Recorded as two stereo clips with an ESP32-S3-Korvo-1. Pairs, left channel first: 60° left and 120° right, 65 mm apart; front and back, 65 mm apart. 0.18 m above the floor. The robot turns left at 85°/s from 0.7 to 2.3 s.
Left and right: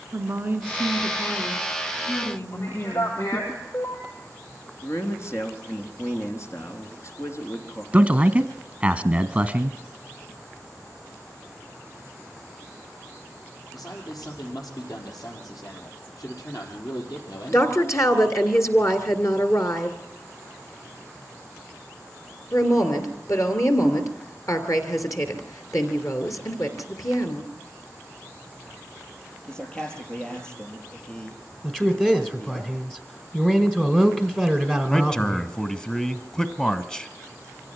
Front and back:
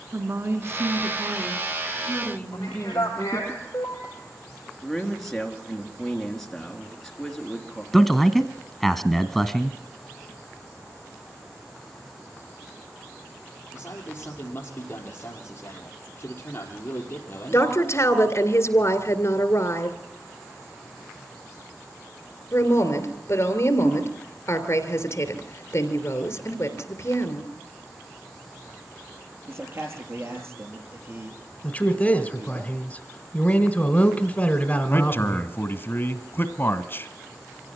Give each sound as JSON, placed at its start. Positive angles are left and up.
{"t": 0.1, "sound": "a woman speaking", "azimuth_deg": -160, "distance_m": 2.0}
{"t": 2.5, "sound": "a man speaking", "azimuth_deg": 40, "distance_m": 6.5}
{"t": 4.8, "sound": "a man speaking", "azimuth_deg": 85, "distance_m": 3.0}
{"t": 7.9, "sound": "a man speaking", "azimuth_deg": -80, "distance_m": 1.1}
{"t": 13.7, "sound": "a man speaking", "azimuth_deg": 55, "distance_m": 5.0}
{"t": 17.5, "sound": "a woman speaking", "azimuth_deg": 35, "distance_m": 2.0}
{"t": 22.5, "sound": "a woman speaking", "azimuth_deg": 40, "distance_m": 3.0}
{"t": 29.5, "sound": "a man speaking", "azimuth_deg": 135, "distance_m": 4.5}
{"t": 31.6, "sound": "a man speaking", "azimuth_deg": -5, "distance_m": 1.0}
{"t": 34.9, "sound": "a man speaking", "azimuth_deg": -10, "distance_m": 1.2}